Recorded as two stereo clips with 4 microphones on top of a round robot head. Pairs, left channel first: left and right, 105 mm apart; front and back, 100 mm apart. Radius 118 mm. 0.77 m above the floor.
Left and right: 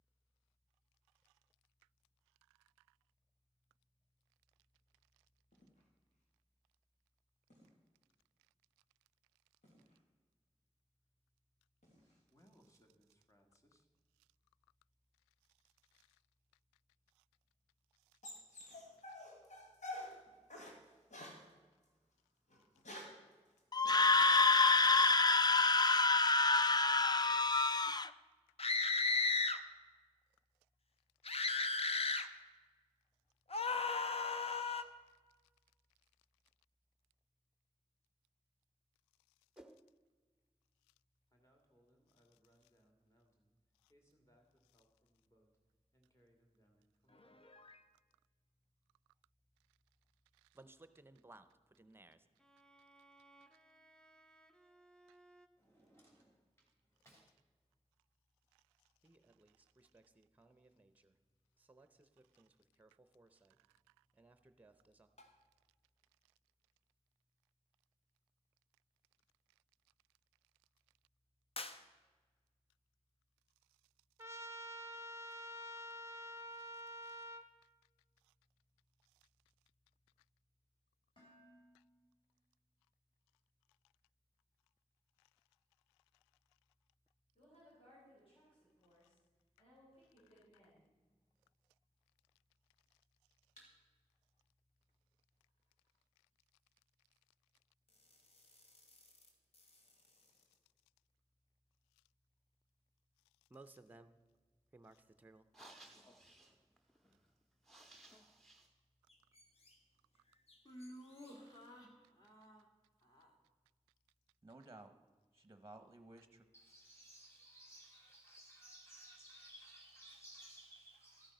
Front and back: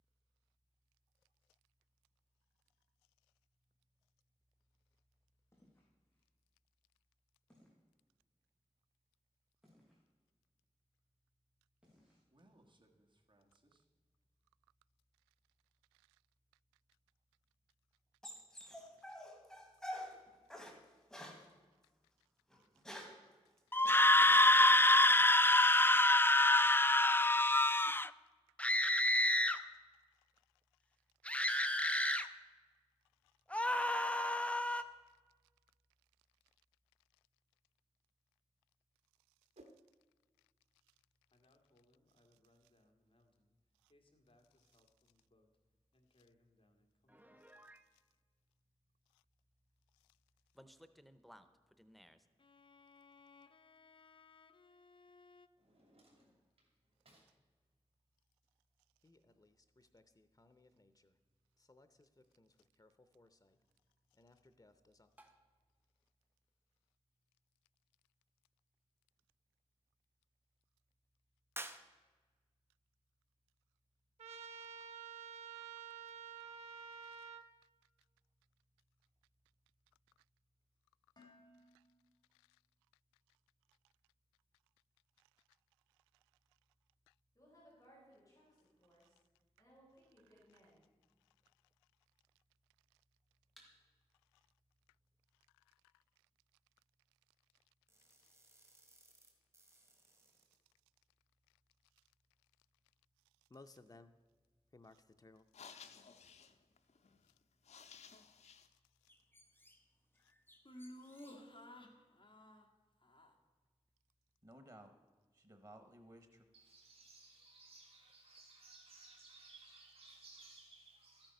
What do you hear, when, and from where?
5.5 s footsteps: 65° left, 3 m; by 12.2 s 100° left, 6 m
12.3 s a man speaking: 150° left, 1.8 m
18.2 s a dog barking: 85° left, 1.8 m
23.7 s a scream: 60° left, 0.5 m
28.6 s a scream: 75° left, 0.9 m
39.6 s a whoosh: 175° right, 1.0 m
41.3 s a man speaking: 25° left, 1.8 m
47.1 s a piano: 110° left, 0.9 m
50.5 s a man speaking: 90° right, 0.7 m
52.4 s a violin: 5° left, 0.6 m
55.6 s a drawer: 155° left, 3 m
59.0 s a man speaking: 25° right, 0.7 m
65.2 s tapping: 105° left, 1.3 m
71.6 s a clap: 115° left, 0.9 m
74.2 s a trumpet: 155° right, 0.7 m
81.2 s dishes clattering: 45° left, 3.5 m
87.3 s a woman speaking: 55° left, 4.5 m
93.6 s a thud: 90° left, 2 m
97.9 s crushing: 115° left, 1.8 m
103.5 s a man speaking: 25° right, 0.5 m
105.5 s breathing: straight ahead, 0.5 m
109.1 s a bird: 70° left, 1.2 m
110.7 s laughter: 35° left, 1.9 m
114.4 s a man speaking: 145° right, 1.0 m
116.5 s a bird: 155° left, 2.5 m